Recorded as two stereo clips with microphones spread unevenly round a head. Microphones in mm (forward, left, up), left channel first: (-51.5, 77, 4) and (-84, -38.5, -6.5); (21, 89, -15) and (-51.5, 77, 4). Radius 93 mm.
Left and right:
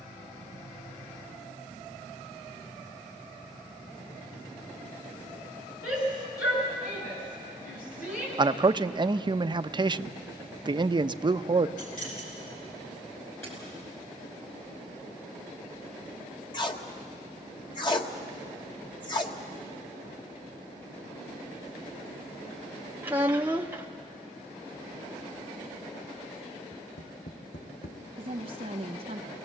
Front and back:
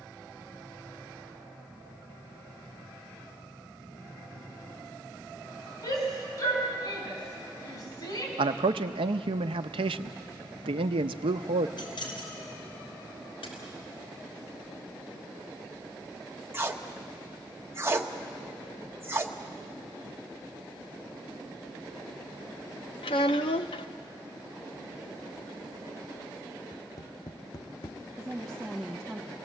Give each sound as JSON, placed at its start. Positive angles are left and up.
{"t": 5.8, "sound": "a shout", "azimuth_deg": 50, "distance_m": 9.5}
{"t": 8.4, "sound": "a man speaking", "azimuth_deg": -160, "distance_m": 0.7}
{"t": 11.8, "sound": "keys jangling", "azimuth_deg": 20, "distance_m": 4.0}
{"t": 13.4, "sound": "a dropped coin", "azimuth_deg": -5, "distance_m": 5.5}
{"t": 16.5, "sound": "tape being pulled", "azimuth_deg": 125, "distance_m": 1.5}
{"t": 23.0, "sound": "a child speaking", "azimuth_deg": -25, "distance_m": 0.7}
{"t": 26.7, "sound": "tapping", "azimuth_deg": 45, "distance_m": 1.5}
{"t": 28.2, "sound": "a woman speaking", "azimuth_deg": -70, "distance_m": 1.1}